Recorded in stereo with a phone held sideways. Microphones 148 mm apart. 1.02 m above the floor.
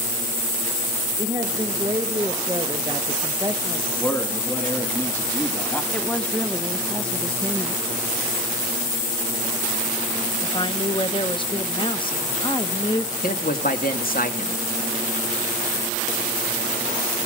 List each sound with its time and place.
1.2 s a man speaking: 25° right (ahead or behind), 1.0 m
4.0 s a man speaking: 15° left (ahead or behind), 2 m
5.9 s a woman speaking: 5° left (ahead or behind), 0.9 m
10.4 s a woman speaking: 35° left (ahead or behind), 1.2 m
13.2 s a man speaking: 80° left, 1.5 m